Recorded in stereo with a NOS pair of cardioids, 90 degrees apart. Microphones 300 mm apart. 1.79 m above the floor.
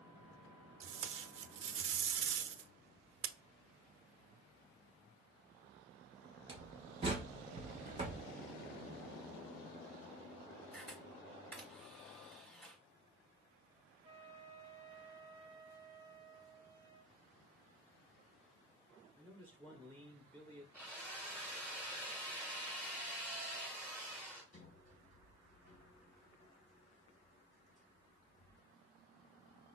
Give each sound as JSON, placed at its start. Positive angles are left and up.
{"t": 0.8, "sound": "tape being pulled", "azimuth_deg": -45, "distance_m": 0.6}
{"t": 6.5, "sound": "a door slam", "azimuth_deg": -20, "distance_m": 1.8}
{"t": 10.7, "sound": "a camera shutter", "azimuth_deg": 5, "distance_m": 3.0}
{"t": 14.0, "sound": "a flute", "azimuth_deg": -15, "distance_m": 1.6}
{"t": 19.2, "sound": "a man speaking", "azimuth_deg": 5, "distance_m": 2.0}
{"t": 20.7, "sound": "a drill", "azimuth_deg": 5, "distance_m": 3.0}
{"t": 24.5, "sound": "a sliding door", "azimuth_deg": 20, "distance_m": 2.0}